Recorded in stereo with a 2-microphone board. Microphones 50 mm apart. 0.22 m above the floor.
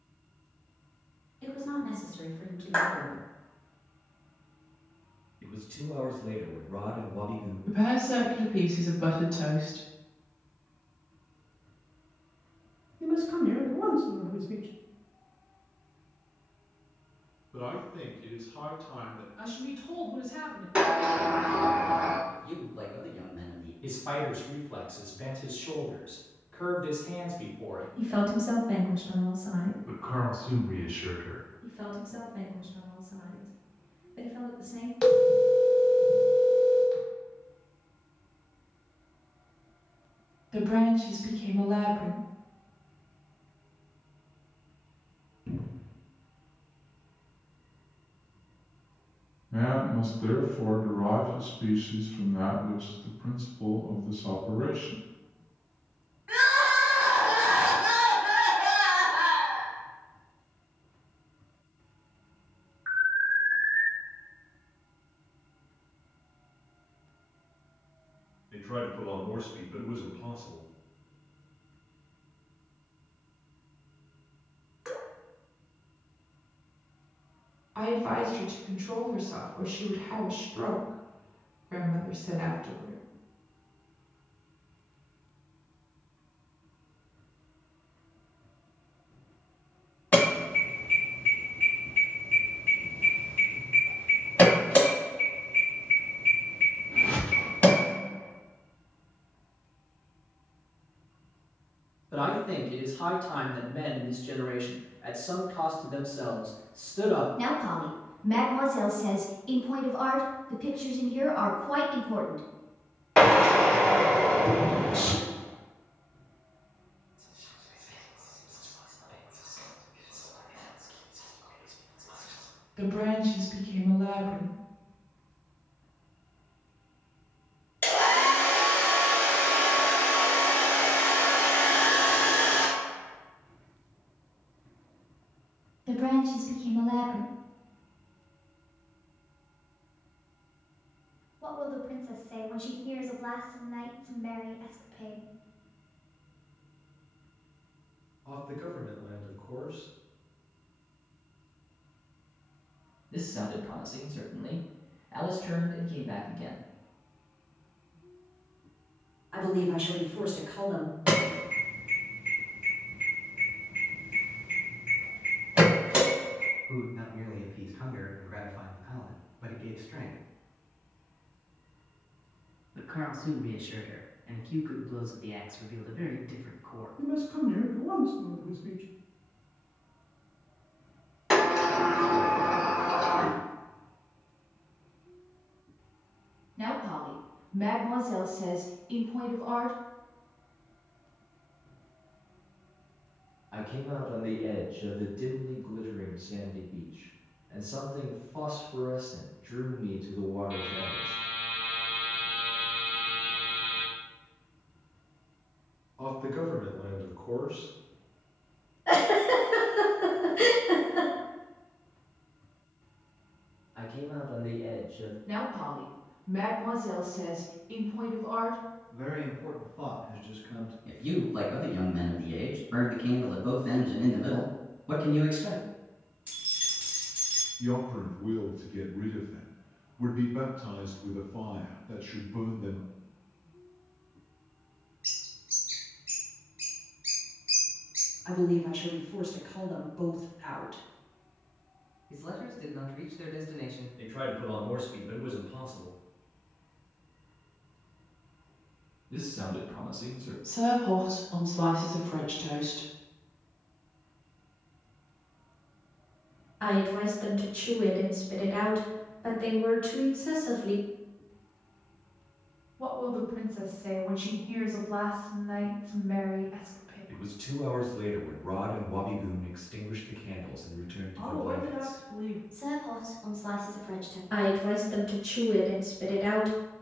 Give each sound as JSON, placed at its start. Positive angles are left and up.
{"t": 1.4, "sound": "a woman speaking", "side_deg": 20, "distance_m": 1.6}
{"t": 2.7, "sound": "a clap", "side_deg": 15, "distance_m": 1.3}
{"t": 5.4, "sound": "a man speaking", "side_deg": 25, "distance_m": 1.9}
{"t": 7.7, "sound": "a woman speaking", "side_deg": 15, "distance_m": 1.0}
{"t": 13.0, "sound": "a man speaking", "side_deg": -25, "distance_m": 1.8}
{"t": 17.5, "sound": "a man speaking", "side_deg": 20, "distance_m": 1.5}
{"t": 19.4, "sound": "a woman speaking", "side_deg": 15, "distance_m": 1.2}
{"t": 20.8, "sound": "a sliding door", "side_deg": -25, "distance_m": 0.9}
{"t": 22.3, "sound": "a man speaking", "side_deg": 30, "distance_m": 1.2}
{"t": 23.8, "sound": "a man speaking", "side_deg": 25, "distance_m": 1.5}
{"t": 28.0, "sound": "a woman speaking", "side_deg": -25, "distance_m": 1.0}
{"t": 29.9, "sound": "a man speaking", "side_deg": 15, "distance_m": 1.7}
{"t": 31.6, "sound": "a woman speaking", "side_deg": -25, "distance_m": 1.3}
{"t": 35.0, "sound": "a phone ringing", "side_deg": 10, "distance_m": 0.6}
{"t": 40.5, "sound": "a woman speaking", "side_deg": -15, "distance_m": 1.4}
{"t": 45.5, "sound": "a cupboard door", "side_deg": -25, "distance_m": 0.6}
{"t": 49.5, "sound": "a man speaking", "side_deg": 5, "distance_m": 1.1}
{"t": 56.3, "sound": "crying", "side_deg": -35, "distance_m": 1.2}
{"t": 62.9, "sound": "an alarm", "side_deg": -30, "distance_m": 1.6}
{"t": 68.5, "sound": "a man speaking", "side_deg": 10, "distance_m": 1.4}
{"t": 74.8, "sound": "dripping", "side_deg": -10, "distance_m": 0.9}
{"t": 77.8, "sound": "a woman speaking", "side_deg": -25, "distance_m": 1.4}
{"t": 90.1, "sound": "an alarm", "side_deg": 35, "distance_m": 1.0}
{"t": 96.9, "sound": "a whoosh", "side_deg": 20, "distance_m": 1.6}
{"t": 102.1, "sound": "a man speaking", "side_deg": 30, "distance_m": 1.1}
{"t": 107.4, "sound": "a woman speaking", "side_deg": 10, "distance_m": 1.0}
{"t": 113.2, "sound": "a drill", "side_deg": 10, "distance_m": 1.2}
{"t": 117.2, "sound": "whispering", "side_deg": -25, "distance_m": 1.9}
{"t": 122.8, "sound": "a woman speaking", "side_deg": -15, "distance_m": 1.7}
{"t": 127.8, "sound": "a hair dryer", "side_deg": 45, "distance_m": 0.6}
{"t": 135.9, "sound": "a woman speaking", "side_deg": -20, "distance_m": 1.0}
{"t": 141.4, "sound": "a woman speaking", "side_deg": 20, "distance_m": 0.9}
{"t": 148.2, "sound": "a man speaking", "side_deg": 5, "distance_m": 1.7}
{"t": 153.1, "sound": "a man speaking", "side_deg": 25, "distance_m": 1.8}
{"t": 159.3, "sound": "a woman speaking", "side_deg": -20, "distance_m": 1.5}
{"t": 161.1, "sound": "an alarm", "side_deg": -25, "distance_m": 1.2}
{"t": 166.7, "sound": "a man speaking", "side_deg": -20, "distance_m": 1.5}
{"t": 172.8, "sound": "a man speaking", "side_deg": -25, "distance_m": 1.0}
{"t": 177.0, "sound": "a man speaking", "side_deg": -35, "distance_m": 1.5}
{"t": 181.3, "sound": "a sliding door", "side_deg": -10, "distance_m": 0.9}
{"t": 186.6, "sound": "a woman speaking", "side_deg": -25, "distance_m": 1.0}
{"t": 193.5, "sound": "a man speaking", "side_deg": -25, "distance_m": 1.2}
{"t": 200.5, "sound": "a buzzer", "side_deg": -20, "distance_m": 1.7}
{"t": 206.0, "sound": "a man speaking", "side_deg": 5, "distance_m": 1.8}
{"t": 208.9, "sound": "a giggle", "side_deg": 40, "distance_m": 0.9}
{"t": 213.8, "sound": "a man speaking", "side_deg": 30, "distance_m": 1.6}
{"t": 215.3, "sound": "a woman speaking", "side_deg": -25, "distance_m": 1.3}
{"t": 218.9, "sound": "a man speaking", "side_deg": -25, "distance_m": 1.9}
{"t": 220.8, "sound": "a man speaking", "side_deg": -25, "distance_m": 2.0}
{"t": 226.3, "sound": "keys jangling", "side_deg": -35, "distance_m": 0.8}
{"t": 227.6, "sound": "a man speaking", "side_deg": -40, "distance_m": 1.3}
{"t": 235.0, "sound": "a bird", "side_deg": -55, "distance_m": 1.0}
{"t": 238.2, "sound": "a woman speaking", "side_deg": 5, "distance_m": 1.0}
{"t": 242.1, "sound": "a man speaking", "side_deg": 20, "distance_m": 1.3}
{"t": 244.0, "sound": "a man speaking", "side_deg": -25, "distance_m": 1.3}
{"t": 249.1, "sound": "a man speaking", "side_deg": -30, "distance_m": 1.9}
{"t": 250.4, "sound": "a woman speaking", "side_deg": 30, "distance_m": 1.0}
{"t": 256.6, "sound": "a woman speaking", "side_deg": 25, "distance_m": 1.1}
{"t": 262.8, "sound": "a woman speaking", "side_deg": -20, "distance_m": 1.4}
{"t": 267.1, "sound": "a man speaking", "side_deg": 15, "distance_m": 1.3}
{"t": 271.2, "sound": "a woman speaking", "side_deg": -20, "distance_m": 1.1}
{"t": 272.5, "sound": "a woman speaking", "side_deg": 25, "distance_m": 1.0}
{"t": 274.3, "sound": "a woman speaking", "side_deg": 0, "distance_m": 1.3}